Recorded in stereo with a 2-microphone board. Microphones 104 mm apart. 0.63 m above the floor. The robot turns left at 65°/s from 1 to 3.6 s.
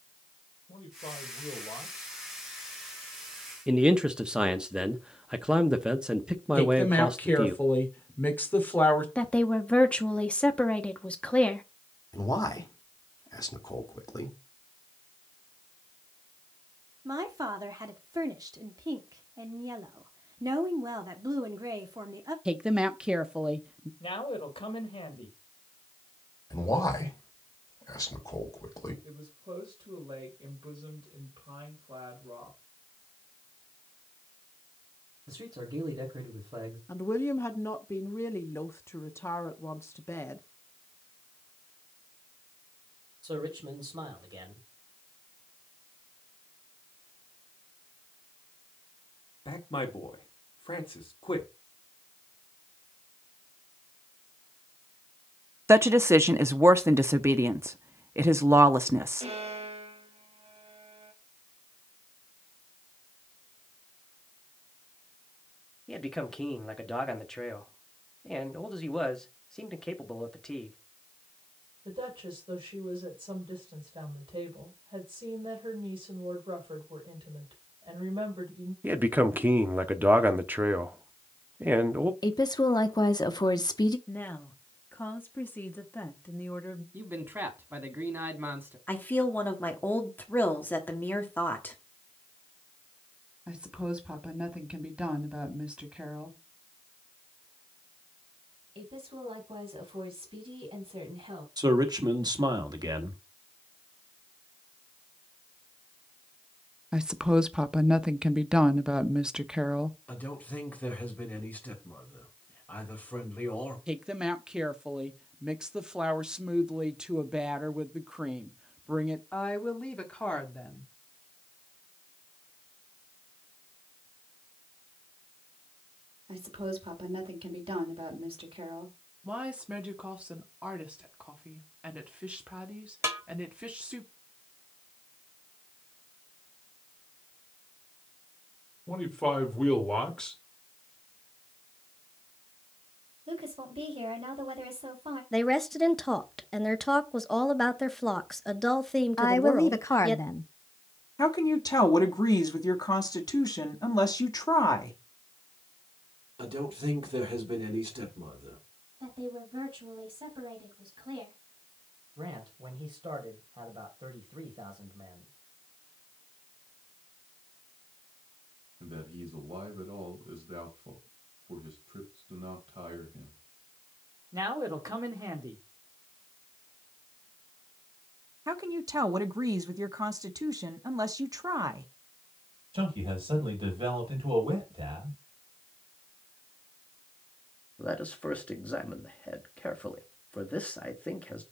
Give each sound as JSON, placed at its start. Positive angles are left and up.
{"t": 0.7, "sound": "a man speaking", "azimuth_deg": 95, "distance_m": 2.5}
{"t": 3.7, "sound": "a man speaking", "side_deg": -10, "distance_m": 0.7}
{"t": 6.5, "sound": "a woman speaking", "side_deg": 15, "distance_m": 1.7}
{"t": 9.2, "sound": "a woman speaking", "side_deg": 10, "distance_m": 0.9}
{"t": 12.1, "sound": "a man speaking", "side_deg": 35, "distance_m": 1.4}
{"t": 17.1, "sound": "a woman speaking", "side_deg": -35, "distance_m": 1.2}
{"t": 22.4, "sound": "a woman speaking", "side_deg": -10, "distance_m": 0.5}
{"t": 24.0, "sound": "a man speaking", "side_deg": 65, "distance_m": 1.8}
{"t": 26.5, "sound": "a man speaking", "side_deg": 35, "distance_m": 2.5}
{"t": 29.0, "sound": "a woman speaking", "side_deg": -55, "distance_m": 3.5}
{"t": 35.3, "sound": "a man speaking", "side_deg": -45, "distance_m": 3.0}
{"t": 36.9, "sound": "a woman speaking", "side_deg": 25, "distance_m": 0.7}
{"t": 43.2, "sound": "a man speaking", "side_deg": -45, "distance_m": 3.0}
{"t": 49.5, "sound": "a man speaking", "side_deg": 55, "distance_m": 1.4}
{"t": 55.7, "sound": "a woman speaking", "side_deg": -25, "distance_m": 0.6}
{"t": 59.2, "sound": "a violin", "side_deg": -85, "distance_m": 1.3}
{"t": 65.9, "sound": "a man speaking", "side_deg": 5, "distance_m": 1.2}
{"t": 71.8, "sound": "a woman speaking", "side_deg": -55, "distance_m": 3.5}
{"t": 78.8, "sound": "a man speaking", "side_deg": -20, "distance_m": 0.7}
{"t": 82.2, "sound": "a woman speaking", "side_deg": 40, "distance_m": 0.9}
{"t": 84.1, "sound": "a woman speaking", "side_deg": 20, "distance_m": 1.1}
{"t": 86.9, "sound": "a man speaking", "side_deg": -20, "distance_m": 1.6}
{"t": 88.9, "sound": "a woman speaking", "side_deg": 20, "distance_m": 1.5}
{"t": 93.5, "sound": "a woman speaking", "side_deg": -15, "distance_m": 1.5}
{"t": 98.8, "sound": "a woman speaking", "side_deg": -65, "distance_m": 3.5}
{"t": 101.6, "sound": "a man speaking", "side_deg": -40, "distance_m": 1.2}
{"t": 106.9, "sound": "a woman speaking", "side_deg": -10, "distance_m": 0.6}
{"t": 110.1, "sound": "a man speaking", "side_deg": 15, "distance_m": 2.5}
{"t": 113.9, "sound": "a woman speaking", "side_deg": -10, "distance_m": 0.8}
{"t": 119.3, "sound": "a woman speaking", "side_deg": 10, "distance_m": 1.4}
{"t": 126.3, "sound": "a woman speaking", "side_deg": -65, "distance_m": 2.0}
{"t": 129.2, "sound": "a woman speaking", "side_deg": -15, "distance_m": 1.5}
{"t": 133.0, "sound": "a snare drum", "side_deg": -30, "distance_m": 1.4}
{"t": 138.9, "sound": "a man speaking", "side_deg": 5, "distance_m": 2.5}
{"t": 143.3, "sound": "a woman speaking", "side_deg": -70, "distance_m": 3.0}
{"t": 145.3, "sound": "a woman speaking", "side_deg": 0, "distance_m": 0.6}
{"t": 149.2, "sound": "a woman speaking", "side_deg": 25, "distance_m": 0.5}
{"t": 151.2, "sound": "a woman speaking", "side_deg": 35, "distance_m": 1.2}
{"t": 156.4, "sound": "a man speaking", "side_deg": -65, "distance_m": 2.5}
{"t": 159.0, "sound": "a woman speaking", "side_deg": -50, "distance_m": 3.5}
{"t": 162.2, "sound": "a man speaking", "side_deg": -50, "distance_m": 3.0}
{"t": 168.8, "sound": "a man speaking", "side_deg": -65, "distance_m": 2.5}
{"t": 174.3, "sound": "a man speaking", "side_deg": -35, "distance_m": 1.6}
{"t": 178.5, "sound": "a woman speaking", "side_deg": -35, "distance_m": 0.8}
{"t": 182.7, "sound": "a man speaking", "side_deg": -60, "distance_m": 3.5}
{"t": 187.8, "sound": "a man speaking", "side_deg": 10, "distance_m": 1.2}